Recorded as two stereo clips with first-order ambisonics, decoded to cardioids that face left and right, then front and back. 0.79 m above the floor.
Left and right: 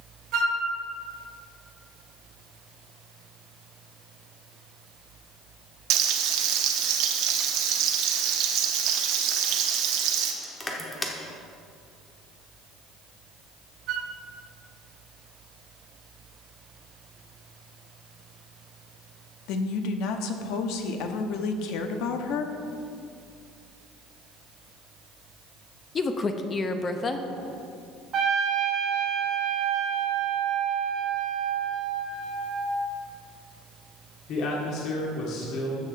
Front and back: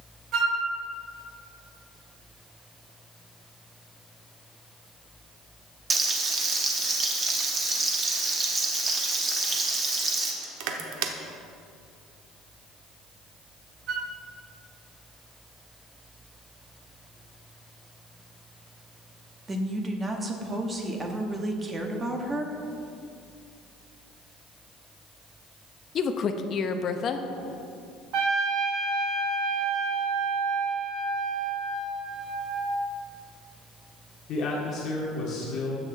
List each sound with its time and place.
0.3 s a flute: 130° right, 2 m
5.9 s frying: 115° right, 1.1 m
10.4 s crushing: 170° left, 1.0 m
13.9 s a flute: 130° right, 0.6 m
19.5 s a woman speaking: 105° left, 1.0 m
25.9 s a woman speaking: 35° left, 0.6 m
28.1 s a trumpet: 145° right, 1.3 m
34.3 s a man speaking: 50° left, 1.7 m